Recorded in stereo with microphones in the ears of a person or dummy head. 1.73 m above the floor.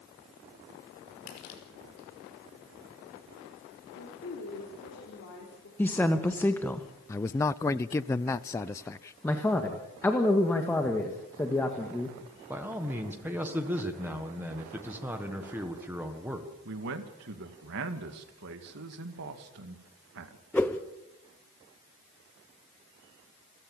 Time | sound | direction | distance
1.3 | crushing | 45° left (ahead or behind) | 5.5 m
4.0 | a woman speaking | 65° left (ahead or behind) | 4 m
5.8 | a woman speaking | 10° left (ahead or behind) | 1.6 m
7.1 | a man speaking | 15° left (ahead or behind) | 0.6 m
9.2 | a man speaking | 10° left (ahead or behind) | 1.7 m
12.5 | a man speaking | 10° right (ahead or behind) | 1.6 m
16.6 | a man speaking | 60° right (ahead or behind) | 2 m
20.5 | a whoosh | 10° left (ahead or behind) | 0.9 m